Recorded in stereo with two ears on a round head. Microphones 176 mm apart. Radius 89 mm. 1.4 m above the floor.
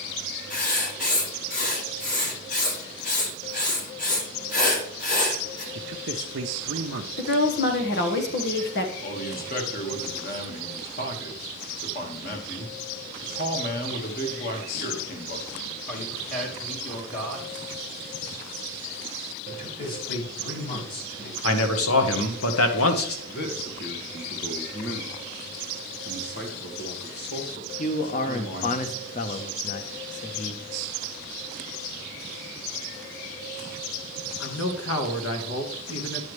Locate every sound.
0.5 s writing: 45° left (ahead or behind), 2 m
5.8 s a man speaking: 65° right (ahead or behind), 0.6 m
7.2 s a woman speaking: 55° left (ahead or behind), 1.1 m
9.0 s a man speaking: 45° left (ahead or behind), 1.6 m
15.9 s a man speaking: 35° left (ahead or behind), 1.8 m
19.4 s a man speaking: 50° left (ahead or behind), 4.5 m
21.4 s a man speaking: 80° left, 1.3 m
23.3 s a man speaking: 55° left (ahead or behind), 1.8 m
27.8 s a man speaking: 40° left (ahead or behind), 0.8 m
34.4 s a man speaking: 75° left (ahead or behind), 1.5 m